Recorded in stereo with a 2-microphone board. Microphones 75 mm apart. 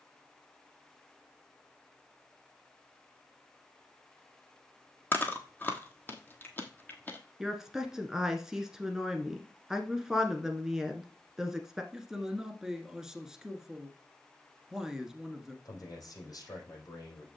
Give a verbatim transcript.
Your expectant eyes ceased to annoy me. I grew fond of them in the end. Those expect- If the Lenape are so skillful, why is one of them... Something had seemed to strike my brain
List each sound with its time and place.
5.1 s chewing: 25° left (ahead or behind), 1.3 m
7.4 s a woman speaking: 5° right (ahead or behind), 1.1 m
11.9 s a man speaking: 5° right (ahead or behind), 1.4 m
15.7 s a man speaking: 50° left (ahead or behind), 4.5 m